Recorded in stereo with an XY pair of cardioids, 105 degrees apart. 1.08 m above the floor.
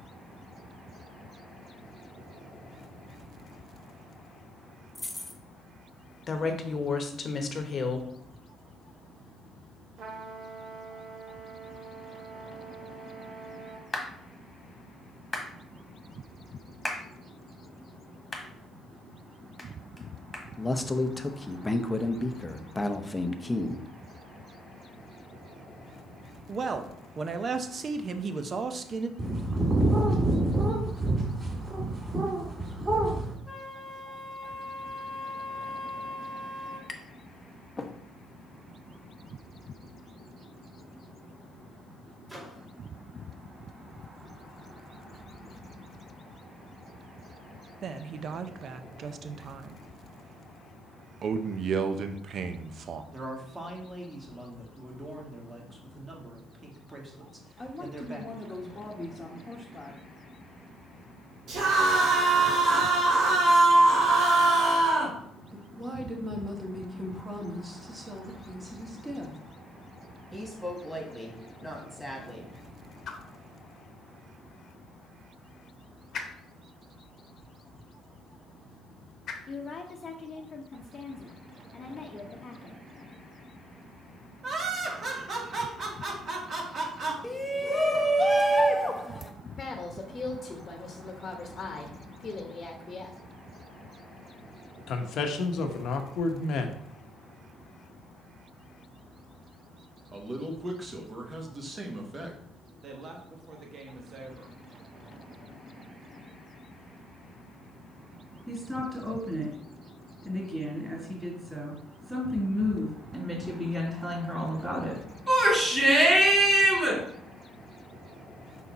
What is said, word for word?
Direct yours to Mister Hill. Lustily took he banquet and beaker, battle-famed king. Well, when I last seed him, he was all skinned. Then he dodged back just in time. Odin yelled in pain and fought. There are fine ladies among them who adorn their legs with a number of pink bracelets. I'd like to be back. One of those Barbies on horseback. Why did my mother make him promise to sell the prince instead? He spoke lightly, not sadly. You arrived this afternoon from Constanza, and I met you at the packet. Battles appealed to by Missus McCarver's eye, feelingly acquiesced. Confessions of an Awkward Man. A little quicksilver has the same effect. They left before the game was over. He stopped to open it, and again, as he did so, something moved, and Mitya began telling her all about it. For shame!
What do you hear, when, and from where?
5.0 s keys jangling: 5° left, 0.7 m
6.3 s a woman speaking: 40° left, 1.1 m
10.0 s a trumpet: 60° right, 2 m
13.9 s a clap: 15° left, 1.5 m
20.6 s a man speaking: 10° left, 0.7 m
26.5 s a man speaking: 40° right, 0.7 m
29.2 s a bird: 30° right, 2.5 m
33.5 s a flute: straight ahead, 1.9 m
36.9 s tapping: 20° left, 0.8 m
42.3 s a microwave: 25° right, 2.0 m
47.8 s a woman speaking: 55° right, 0.6 m
51.2 s a man speaking: 55° right, 0.6 m
53.1 s a man speaking: 25° right, 2.0 m
57.6 s a woman speaking: 15° left, 1.1 m
61.5 s a scream: 70° right, 3 m
65.5 s a woman speaking: 20° right, 1.7 m
70.3 s a woman speaking: 5° right, 2 m
73.1 s a whoosh: 55° left, 1.1 m
79.5 s a woman speaking: 35° left, 0.9 m
84.4 s laughter: 50° right, 2 m
87.2 s a shout: straight ahead, 0.9 m
89.6 s a woman speaking: 35° left, 1.1 m
94.9 s a man speaking: 65° left, 0.9 m
100.1 s a man speaking: 35° right, 1.4 m
102.8 s a woman speaking: 50° right, 1.2 m
108.5 s a woman speaking: 10° right, 3 m
113.1 s a woman speaking: 10° right, 2.5 m
115.3 s a shout: 10° right, 2.5 m